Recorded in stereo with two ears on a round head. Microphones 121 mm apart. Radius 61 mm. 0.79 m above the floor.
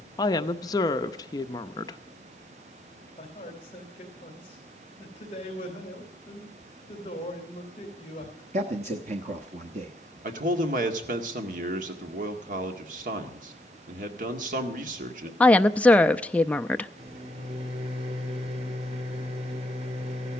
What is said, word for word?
"I am observed," he murmured. My heart sank at once, and today when I opened the door and looked at you, I... Captain, said Pencroft one day. I told him I had spent some years at the Royal College of Science, and had done some research at... "I am observed," he murmured.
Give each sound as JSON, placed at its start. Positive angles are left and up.
{"t": 0.2, "sound": "a woman speaking", "side_deg": 30, "distance_m": 0.8}
{"t": 3.2, "sound": "a man speaking", "side_deg": 45, "distance_m": 3.0}
{"t": 8.5, "sound": "a man speaking", "side_deg": -55, "distance_m": 1.0}
{"t": 10.2, "sound": "a man speaking", "side_deg": -65, "distance_m": 1.8}
{"t": 15.4, "sound": "a woman speaking", "side_deg": 10, "distance_m": 0.5}
{"t": 17.0, "sound": "a microwave", "side_deg": -40, "distance_m": 1.5}